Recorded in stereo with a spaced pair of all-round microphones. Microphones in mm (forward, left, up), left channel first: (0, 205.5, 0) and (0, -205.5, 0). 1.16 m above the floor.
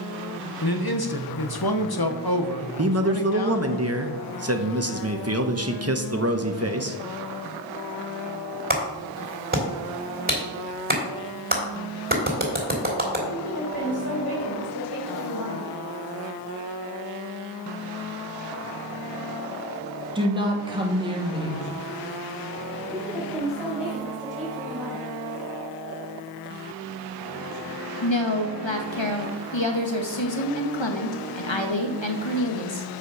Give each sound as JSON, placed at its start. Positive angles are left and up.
{"t": 0.6, "sound": "a man speaking", "side_deg": 55, "distance_m": 1.0}
{"t": 2.8, "sound": "a man speaking", "side_deg": -35, "distance_m": 0.7}
{"t": 8.7, "sound": "a clap", "side_deg": -20, "distance_m": 3.0}
{"t": 13.3, "sound": "a woman speaking", "side_deg": 50, "distance_m": 3.0}
{"t": 20.1, "sound": "a woman speaking", "side_deg": -10, "distance_m": 2.0}
{"t": 22.9, "sound": "a woman speaking", "side_deg": 5, "distance_m": 4.0}
{"t": 28.0, "sound": "a woman speaking", "side_deg": 85, "distance_m": 1.4}